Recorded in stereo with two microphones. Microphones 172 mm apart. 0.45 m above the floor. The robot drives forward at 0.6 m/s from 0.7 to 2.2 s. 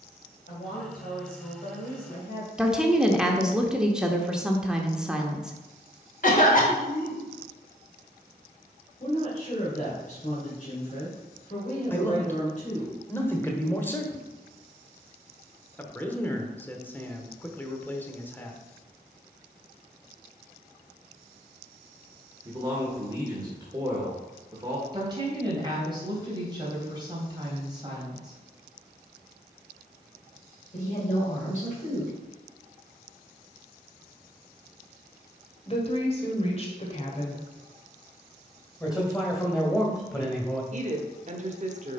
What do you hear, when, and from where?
0.5 s a woman speaking: 60° left (ahead or behind), 2.5 m; by 2.5 s 65° left (ahead or behind), 2.5 m
2.6 s a woman speaking: 5° right (ahead or behind), 0.9 m
6.2 s a cough: 50° left (ahead or behind), 1.7 m
9.0 s a woman speaking: 45° left (ahead or behind), 2 m
11.9 s a man speaking: 10° left (ahead or behind), 1.3 m
15.8 s a man speaking: 10° left (ahead or behind), 1.0 m
22.4 s a man speaking: 20° right (ahead or behind), 1.3 m
24.9 s a woman speaking: 25° right (ahead or behind), 3 m
30.7 s a woman speaking: 40° left (ahead or behind), 2.5 m
35.7 s a woman speaking: 35° left (ahead or behind), 1.7 m
38.8 s a man speaking: 20° left (ahead or behind), 1.8 m
40.7 s a woman speaking: 45° right (ahead or behind), 1.0 m